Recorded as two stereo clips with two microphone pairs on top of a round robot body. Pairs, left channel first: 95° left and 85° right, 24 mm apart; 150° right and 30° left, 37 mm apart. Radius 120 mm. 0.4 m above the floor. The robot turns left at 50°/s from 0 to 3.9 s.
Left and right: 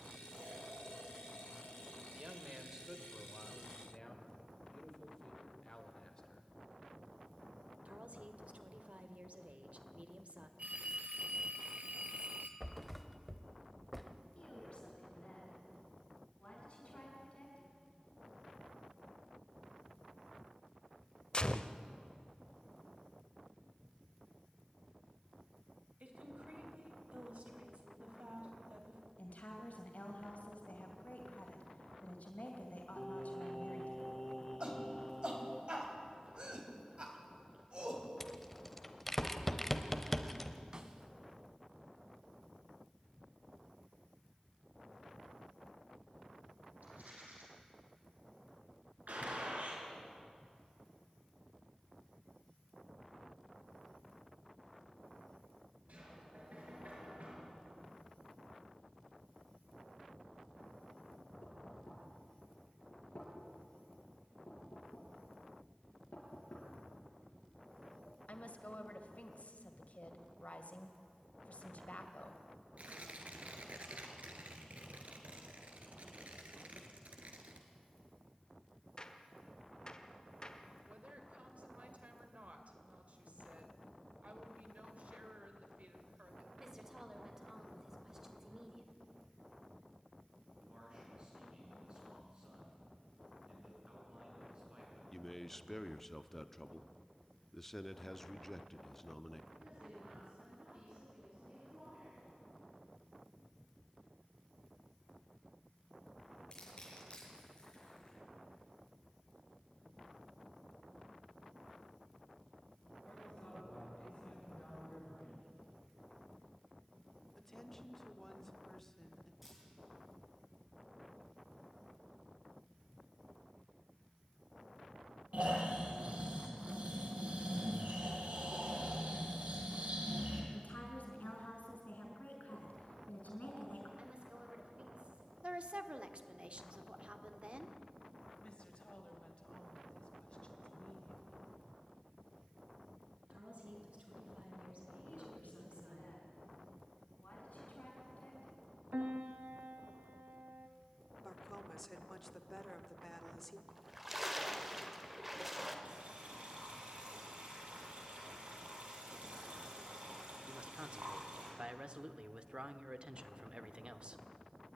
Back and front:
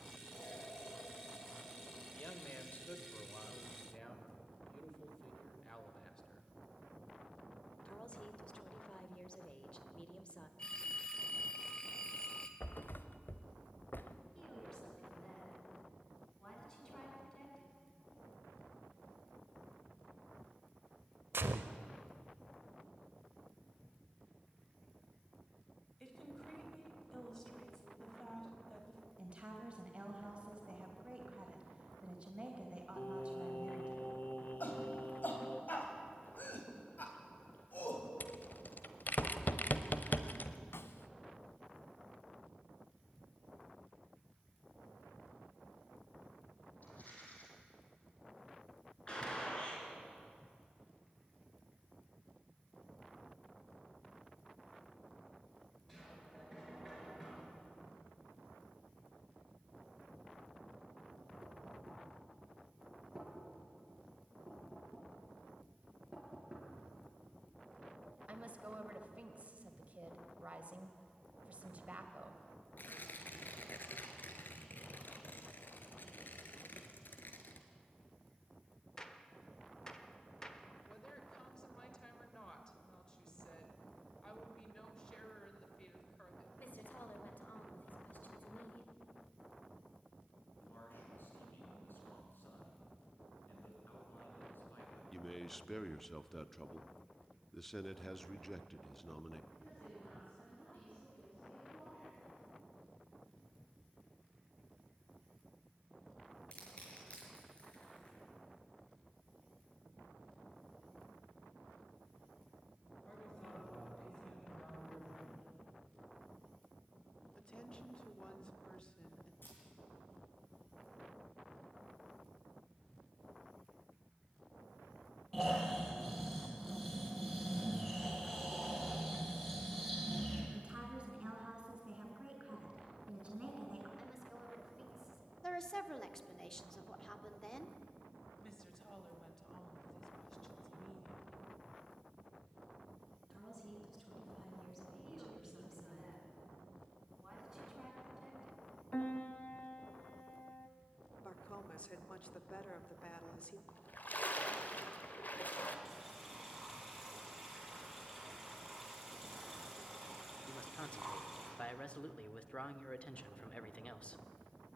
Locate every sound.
0.3 s an explosion: 105° right, 2.5 m; by 2.0 s 170° left, 2.5 m
2.1 s a man speaking: 125° right, 2.5 m; by 6.5 s 150° left, 2.5 m
7.8 s a woman speaking: 105° right, 1.6 m
10.6 s a phone ringing: 95° right, 1.8 m
12.6 s a thud: straight behind, 0.8 m
14.3 s a woman speaking: 140° left, 5.5 m
21.3 s a gunshot: 40° left, 0.7 m
26.0 s a woman speaking: 80° right, 4 m
29.2 s a woman speaking: 85° left, 3 m
33.0 s singing: 165° left, 1.0 m
34.6 s a shout: 130° right, 4 m
38.2 s a rattle: 175° left, 0.9 m
40.7 s a snare drum: 150° right, 0.5 m
46.8 s a rattle: 110° right, 4.5 m
49.1 s a gunshot: 90° right, 4 m
55.9 s knocking: 70° right, 7 m
61.4 s knocking: 115° left, 6 m
68.3 s a woman speaking: 80° left, 2 m
72.8 s tearing paper: 120° right, 1.6 m
79.0 s a gunshot: 145° left, 1.6 m
80.9 s a woman speaking: 90° right, 2.5 m
86.6 s a woman speaking: 155° right, 3 m
90.6 s a man speaking: 140° right, 6 m
95.1 s a man speaking: 160° left, 0.8 m
99.5 s a woman speaking: 110° right, 9.5 m
106.5 s crushing: 155° left, 5.5 m
113.0 s a man speaking: 145° left, 9 m
117.4 s a woman speaking: 165° left, 1.8 m
119.4 s a camera shutter: 170° right, 7 m
125.3 s snoring: 65° right, 4.5 m
130.5 s a woman speaking: 90° left, 5 m
134.0 s a woman speaking: 55° right, 2.5 m
135.4 s a woman speaking: 95° right, 1.5 m
138.4 s a woman speaking: 135° left, 3 m
143.3 s a woman speaking: 65° right, 6 m
145.1 s a woman speaking: 105° left, 5.5 m
148.9 s a piano: 100° right, 1.2 m
151.2 s a woman speaking: 175° left, 1.4 m
153.7 s a splash: 165° right, 1.9 m
155.8 s boiling: 55° right, 9.5 m
160.5 s a man speaking: 120° right, 1.2 m